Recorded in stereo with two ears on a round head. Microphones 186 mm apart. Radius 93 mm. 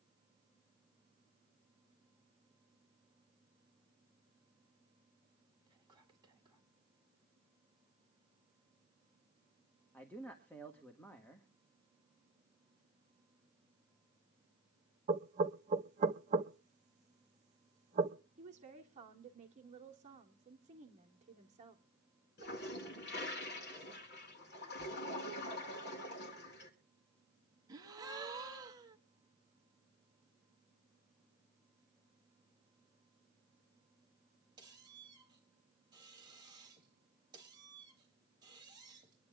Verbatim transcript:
I do not fail to admire. He was very fond of making little songs and singing them to himself.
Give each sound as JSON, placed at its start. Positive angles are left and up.
{"t": 5.7, "sound": "whispering", "side_deg": -20, "distance_m": 6.5}
{"t": 9.9, "sound": "a man speaking", "side_deg": 10, "distance_m": 1.8}
{"t": 15.1, "sound": "knocking", "side_deg": -35, "distance_m": 0.9}
{"t": 18.4, "sound": "a woman speaking", "side_deg": -35, "distance_m": 2.5}
{"t": 22.4, "sound": "a toilet flushing", "side_deg": 50, "distance_m": 3.5}
{"t": 27.7, "sound": "a gasp", "side_deg": -20, "distance_m": 1.6}
{"t": 34.6, "sound": "a squeak", "side_deg": -20, "distance_m": 4.5}